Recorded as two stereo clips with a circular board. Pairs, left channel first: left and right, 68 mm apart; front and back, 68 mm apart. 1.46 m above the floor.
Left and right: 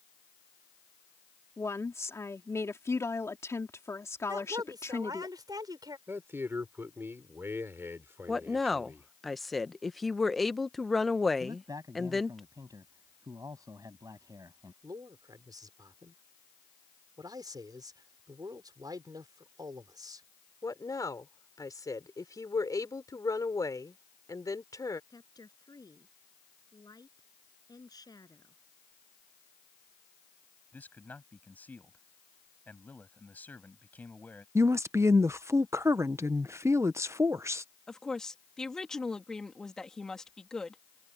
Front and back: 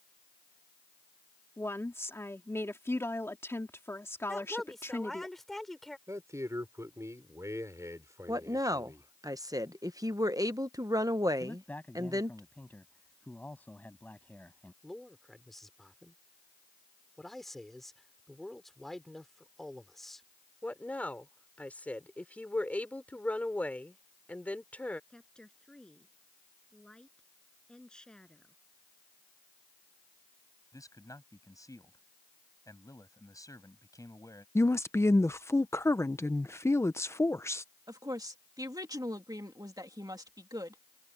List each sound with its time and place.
1.6 s a woman speaking: 45° left
4.3 s a woman speaking: 85° right
6.1 s a man speaking: 145° right
8.3 s a woman speaking: straight behind
11.4 s a man speaking: 65° right
14.8 s a man speaking: 85° right
20.6 s a woman speaking: 65° left
25.1 s a woman speaking: 75° left
30.7 s a man speaking: 25° left
34.5 s a woman speaking: 45° right
37.9 s a woman speaking: 170° left